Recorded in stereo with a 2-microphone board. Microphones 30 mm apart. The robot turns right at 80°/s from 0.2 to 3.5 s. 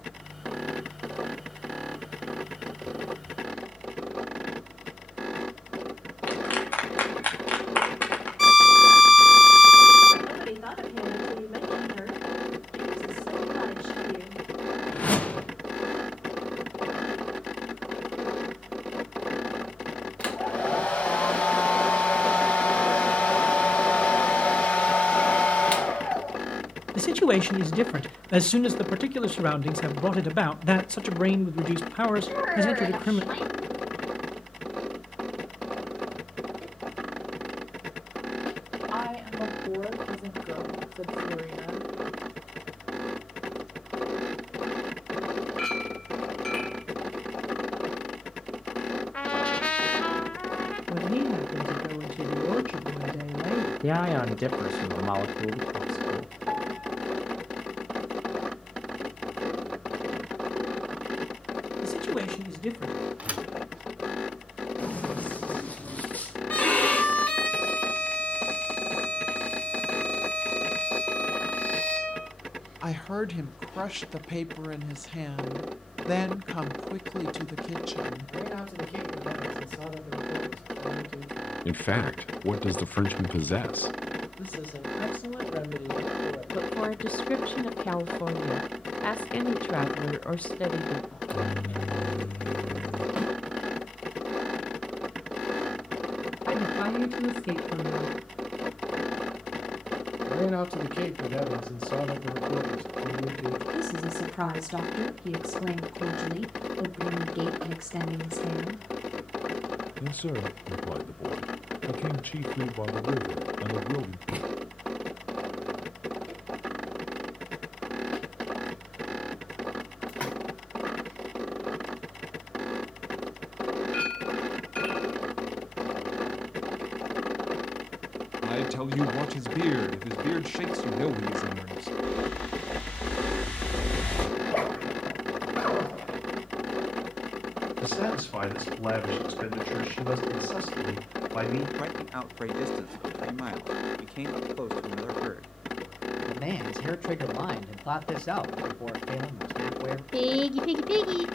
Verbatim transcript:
The situation is different. As soon as the particular surroundings have brought it about that such a brain with reduced powers has entered a criminal... I am a poor peasant girl, said Florina. When he happened to go into the orchard one day later... The ion differs from the molecule of popsicle. The situation is different. I heard him crush the paper in his hand, then come quickly to the kitchen. Ran out to the gate with that and saw that the report was empty. In fact, what does the Frenchman possess? This is an excellent remedy for it. But for a description of California, ask any traveler or study the I defy you to escape from them. I ran out to the Cape with Evans and saw that the report was empty. This is a surprise, Doctor, he exclaimed cordially, opening the gate and extending his hand. Yes, sir, replied the boy. I came chiefly by the river and the wilderness. I tell you, watch his beard. If his beard shakes, you know he's in earnest. To satisfy this lavish expenditure, she must incessantly, by me, striking out for a distance of three miles, we came up close to another herd. The man's hair-trigger mind and thought this out before Phelan was halfway. Piggy, piggy, piggy!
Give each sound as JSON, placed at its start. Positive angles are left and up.
{"t": 6.3, "sound": "a clap", "side_deg": 80, "distance_m": 2.5}
{"t": 8.4, "sound": "a violin", "side_deg": 0, "distance_m": 0.6}
{"t": 10.2, "sound": "a woman speaking", "side_deg": 40, "distance_m": 5.5}
{"t": 14.9, "sound": "a whoosh", "side_deg": 50, "distance_m": 0.9}
{"t": 20.2, "sound": "a hair dryer", "side_deg": 45, "distance_m": 1.6}
{"t": 26.9, "sound": "a man speaking", "side_deg": 30, "distance_m": 0.7}
{"t": 32.2, "sound": "a woman speaking", "side_deg": 50, "distance_m": 6.5}
{"t": 38.9, "sound": "a woman speaking", "side_deg": 5, "distance_m": 3.0}
{"t": 45.6, "sound": "a clink", "side_deg": 10, "distance_m": 1.8}
{"t": 49.1, "sound": "a trumpet", "side_deg": 40, "distance_m": 1.1}
{"t": 50.9, "sound": "a woman speaking", "side_deg": -55, "distance_m": 1.0}
{"t": 53.8, "sound": "a man speaking", "side_deg": 0, "distance_m": 0.7}
{"t": 56.5, "sound": "a piano", "side_deg": -35, "distance_m": 2.0}
{"t": 61.8, "sound": "a man speaking", "side_deg": 20, "distance_m": 1.8}
{"t": 63.2, "sound": "a thud", "side_deg": -50, "distance_m": 2.0}
{"t": 64.8, "sound": "running footsteps", "side_deg": 55, "distance_m": 3.5}
{"t": 66.5, "sound": "a violin", "side_deg": 65, "distance_m": 3.0}
{"t": 72.8, "sound": "a woman speaking", "side_deg": -10, "distance_m": 0.8}
{"t": 78.3, "sound": "a man speaking", "side_deg": 50, "distance_m": 4.0}
{"t": 81.7, "sound": "a man speaking", "side_deg": 70, "distance_m": 0.5}
{"t": 84.4, "sound": "a woman speaking", "side_deg": 70, "distance_m": 2.0}
{"t": 86.5, "sound": "a woman speaking", "side_deg": 50, "distance_m": 0.5}
{"t": 91.1, "sound": "a microwave", "side_deg": 55, "distance_m": 0.6}
{"t": 93.2, "sound": "a snare drum", "side_deg": -35, "distance_m": 2.5}
{"t": 96.5, "sound": "a woman speaking", "side_deg": 55, "distance_m": 1.8}
{"t": 100.3, "sound": "a man speaking", "side_deg": 40, "distance_m": 1.7}
{"t": 103.7, "sound": "a woman speaking", "side_deg": -10, "distance_m": 2.5}
{"t": 110.0, "sound": "a man speaking", "side_deg": 70, "distance_m": 0.6}
{"t": 114.3, "sound": "writing", "side_deg": -45, "distance_m": 3.0}
{"t": 120.1, "sound": "a splash", "side_deg": 60, "distance_m": 4.5}
{"t": 123.9, "sound": "a clink", "side_deg": 45, "distance_m": 1.9}
{"t": 128.4, "sound": "a man speaking", "side_deg": -15, "distance_m": 0.7}
{"t": 132.0, "sound": "a whoosh", "side_deg": 60, "distance_m": 6.5}
{"t": 134.4, "sound": "a zipper", "side_deg": 50, "distance_m": 2.0}
{"t": 137.8, "sound": "a man speaking", "side_deg": 65, "distance_m": 2.5}
{"t": 141.8, "sound": "a man speaking", "side_deg": -35, "distance_m": 0.6}
{"t": 146.3, "sound": "a man speaking", "side_deg": 35, "distance_m": 0.9}
{"t": 150.1, "sound": "a woman speaking", "side_deg": -20, "distance_m": 0.6}